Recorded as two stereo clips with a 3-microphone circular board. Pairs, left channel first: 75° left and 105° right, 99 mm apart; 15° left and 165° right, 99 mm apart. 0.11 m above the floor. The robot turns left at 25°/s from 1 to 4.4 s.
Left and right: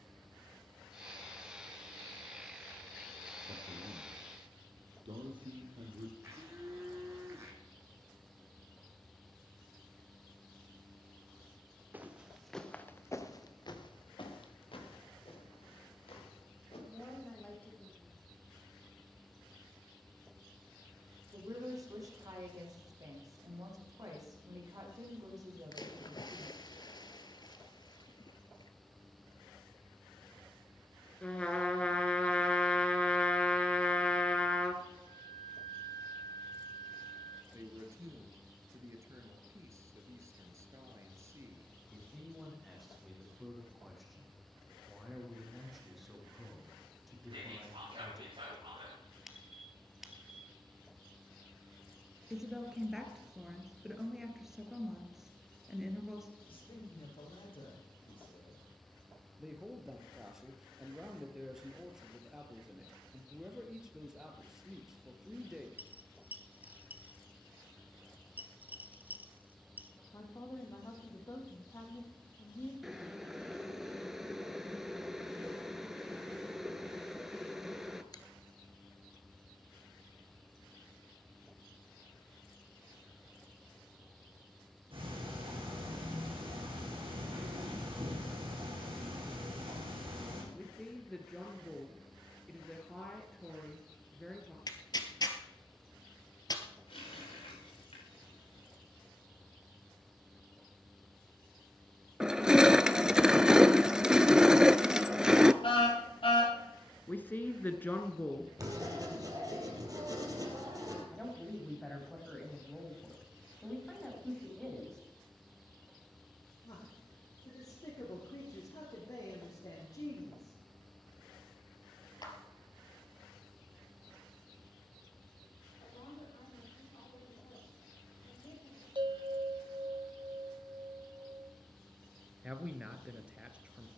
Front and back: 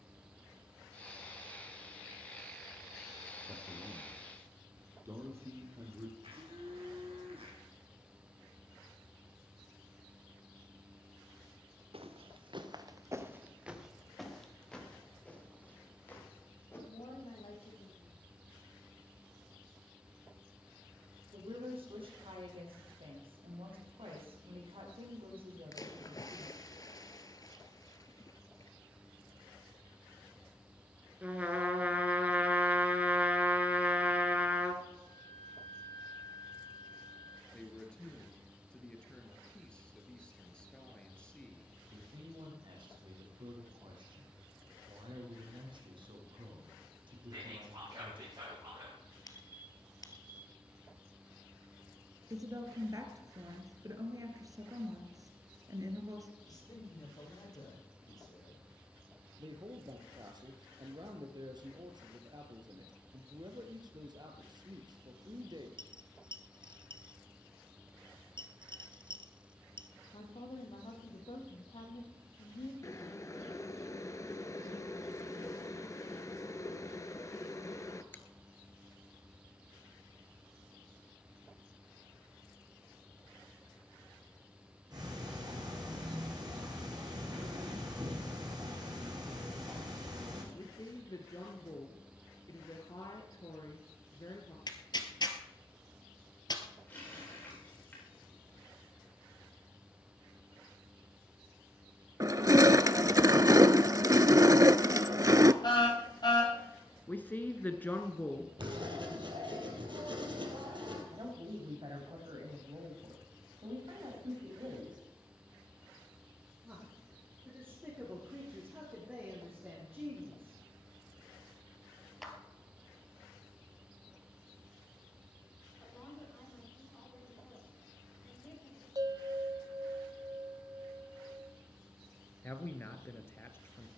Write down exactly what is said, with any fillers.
Dorothy and Ruth. Good morning, I'd like to be. The Willers wished high against the fence, and once or twice, when they caught little rosy yellow to They were attuned to the eternal peace of eastern sky and sea. If anyone asks me the further question, why are we naturally so prone to define everything? Isabel came back to Florence, but only after several months, and intervals. Staying at Valletta, he said. They hold that castle, and round it there is an orchard with apples in it, and whoever eats those apples sleeps for three days. My father and my husband are both in the cabinet, and he... Receive the John Bull. It is a high Tory, very hot. Receive the John Bull. I don't believe we better put her in a role book. Can we find out who she is? Ah, the despicable creatures, how could they understand genius? Yonder I myself already was. I may have... Have we not been attached from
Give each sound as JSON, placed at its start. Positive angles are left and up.
{"t": 3.5, "sound": "a man speaking", "azimuth_deg": -85, "distance_m": 3.0}
{"t": 6.2, "sound": "a blender", "azimuth_deg": -165, "distance_m": 3.5}
{"t": 11.9, "sound": "footsteps", "azimuth_deg": -175, "distance_m": 1.8}
{"t": 16.9, "sound": "a woman speaking", "azimuth_deg": 5, "distance_m": 4.5}
{"t": 21.3, "sound": "a woman speaking", "azimuth_deg": -155, "distance_m": 6.0}
{"t": 25.7, "sound": "a splash", "azimuth_deg": 55, "distance_m": 0.9}
{"t": 31.2, "sound": "a trumpet", "azimuth_deg": 140, "distance_m": 1.6}
{"t": 34.9, "sound": "a flute", "azimuth_deg": 35, "distance_m": 3.0}
{"t": 37.5, "sound": "a man speaking", "azimuth_deg": -60, "distance_m": 2.5}
{"t": 41.9, "sound": "a man speaking", "azimuth_deg": 165, "distance_m": 5.0}
{"t": 47.3, "sound": "whispering", "azimuth_deg": -120, "distance_m": 5.0}
{"t": 49.3, "sound": "a squeak", "azimuth_deg": -20, "distance_m": 1.6}
{"t": 52.3, "sound": "a woman speaking", "azimuth_deg": 170, "distance_m": 1.8}
{"t": 56.4, "sound": "a man speaking", "azimuth_deg": 60, "distance_m": 6.5}
{"t": 59.4, "sound": "a man speaking", "azimuth_deg": 170, "distance_m": 1.9}
{"t": 65.8, "sound": "a dropped coin", "azimuth_deg": -175, "distance_m": 1.2}
{"t": 70.1, "sound": "a woman speaking", "azimuth_deg": 20, "distance_m": 3.5}
{"t": 72.8, "sound": "boiling", "azimuth_deg": -20, "distance_m": 0.9}
{"t": 78.1, "sound": "a finger snap", "azimuth_deg": 75, "distance_m": 1.3}
{"t": 84.9, "sound": "ticking", "azimuth_deg": -125, "distance_m": 7.5}
{"t": 90.5, "sound": "a woman speaking", "azimuth_deg": -5, "distance_m": 1.8}
{"t": 94.7, "sound": "tearing paper", "azimuth_deg": 40, "distance_m": 1.6}
{"t": 96.9, "sound": "a running tap", "azimuth_deg": 80, "distance_m": 10.0}
{"t": 102.2, "sound": "crushing", "azimuth_deg": 180, "distance_m": 0.5}
{"t": 105.6, "sound": "a car horn", "azimuth_deg": 55, "distance_m": 8.0}
{"t": 107.1, "sound": "a woman speaking", "azimuth_deg": 50, "distance_m": 1.1}
{"t": 108.6, "sound": "writing", "azimuth_deg": -145, "distance_m": 3.5}
{"t": 111.1, "sound": "a woman speaking", "azimuth_deg": 160, "distance_m": 6.0}
{"t": 116.6, "sound": "a man speaking", "azimuth_deg": 115, "distance_m": 4.5}
{"t": 122.2, "sound": "a clap", "azimuth_deg": 105, "distance_m": 2.5}
{"t": 125.8, "sound": "a woman speaking", "azimuth_deg": 85, "distance_m": 8.0}
{"t": 128.9, "sound": "a bell", "azimuth_deg": -125, "distance_m": 0.6}
{"t": 132.4, "sound": "a man speaking", "azimuth_deg": -35, "distance_m": 1.3}